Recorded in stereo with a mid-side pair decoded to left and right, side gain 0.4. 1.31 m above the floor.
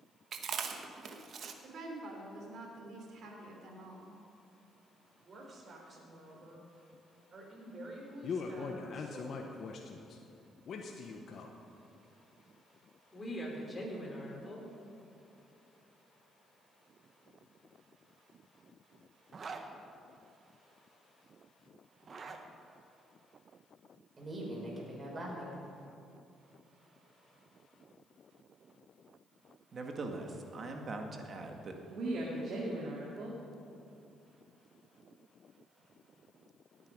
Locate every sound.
0.3 s chewing: 60° right, 1.2 m
1.6 s a woman speaking: 65° right, 3.5 m
5.2 s a woman speaking: 50° right, 4.5 m
8.2 s a man speaking: 60° left, 1.1 m
13.1 s a woman speaking: 25° left, 5 m
19.3 s a zipper: 45° right, 1.3 m
24.2 s a woman speaking: 35° right, 6 m
29.7 s a man speaking: 50° right, 1.9 m
31.9 s a woman speaking: 70° right, 2.5 m